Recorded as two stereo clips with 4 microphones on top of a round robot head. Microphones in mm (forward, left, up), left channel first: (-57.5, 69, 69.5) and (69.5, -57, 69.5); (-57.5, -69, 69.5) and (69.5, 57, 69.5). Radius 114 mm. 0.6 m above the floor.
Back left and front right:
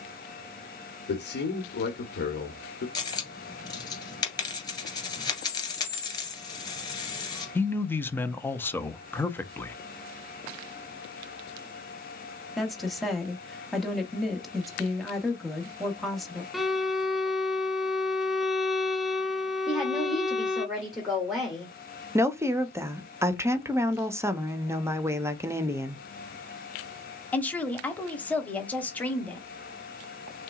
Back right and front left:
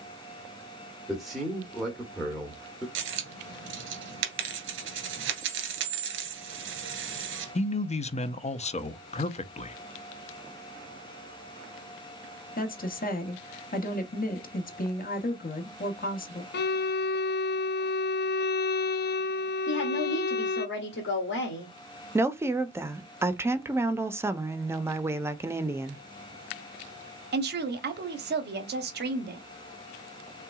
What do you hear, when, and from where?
1.1 s a man speaking: 135° left, 1.4 m
3.0 s a dropped coin: 65° left, 1.8 m
7.5 s a man speaking: 155° right, 0.7 m
12.6 s a woman speaking: 135° right, 1.4 m
16.5 s a violin: 135° right, 0.6 m
19.7 s a woman speaking: 135° right, 1.8 m
22.1 s a woman speaking: straight ahead, 0.9 m
27.3 s a woman speaking: 55° left, 1.2 m